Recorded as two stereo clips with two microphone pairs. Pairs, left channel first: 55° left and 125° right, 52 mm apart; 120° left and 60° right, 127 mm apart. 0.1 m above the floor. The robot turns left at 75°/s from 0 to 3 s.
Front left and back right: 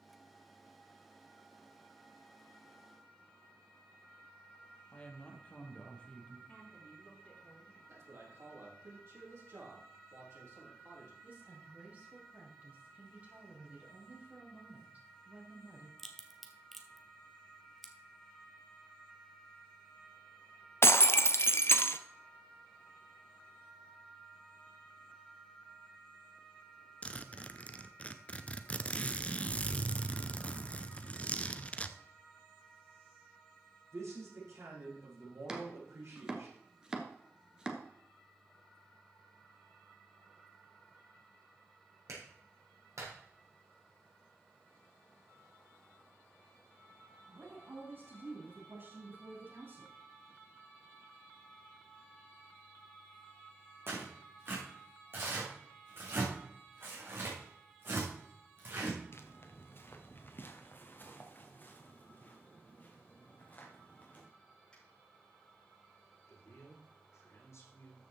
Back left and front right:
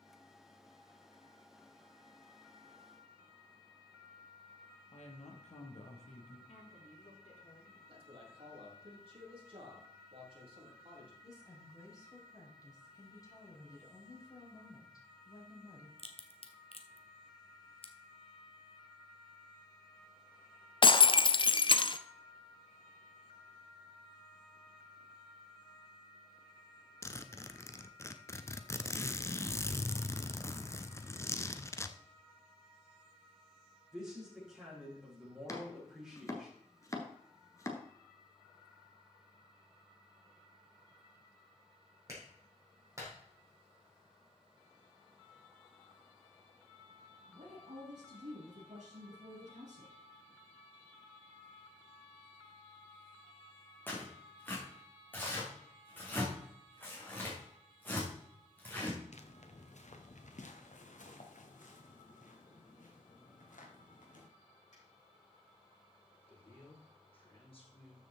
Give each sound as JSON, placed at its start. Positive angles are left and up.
{"t": 4.9, "sound": "a woman speaking", "azimuth_deg": 120, "distance_m": 3.0}
{"t": 6.5, "sound": "a woman speaking", "azimuth_deg": 115, "distance_m": 7.5}
{"t": 7.9, "sound": "a man speaking", "azimuth_deg": -100, "distance_m": 5.0}
{"t": 11.2, "sound": "a woman speaking", "azimuth_deg": 180, "distance_m": 4.5}
{"t": 16.0, "sound": "a crack", "azimuth_deg": 150, "distance_m": 1.4}
{"t": 20.8, "sound": "breaking glass", "azimuth_deg": 80, "distance_m": 0.7}
{"t": 27.0, "sound": "a zipper", "azimuth_deg": 90, "distance_m": 0.7}
{"t": 33.9, "sound": "a man speaking", "azimuth_deg": -145, "distance_m": 7.0}
{"t": 35.5, "sound": "chopping", "azimuth_deg": 170, "distance_m": 1.7}
{"t": 42.1, "sound": "a clap", "azimuth_deg": -125, "distance_m": 4.5}
{"t": 47.3, "sound": "a woman speaking", "azimuth_deg": -85, "distance_m": 5.0}
{"t": 53.9, "sound": "tearing paper", "azimuth_deg": -165, "distance_m": 4.5}
{"t": 59.1, "sound": "footsteps", "azimuth_deg": 95, "distance_m": 1.7}
{"t": 64.7, "sound": "a finger snap", "azimuth_deg": 125, "distance_m": 6.5}
{"t": 66.3, "sound": "a man speaking", "azimuth_deg": 80, "distance_m": 6.0}